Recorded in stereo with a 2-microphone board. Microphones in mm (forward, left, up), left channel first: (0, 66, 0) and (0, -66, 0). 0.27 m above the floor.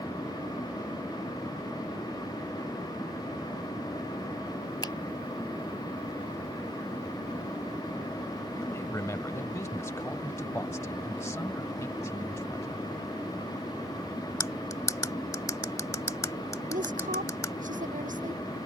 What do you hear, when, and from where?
4.8 s a finger snap: 35° left (ahead or behind)
8.6 s a man speaking: 20° left (ahead or behind)
14.4 s cutlery clinking: 25° left (ahead or behind)
16.7 s a woman speaking: 85° right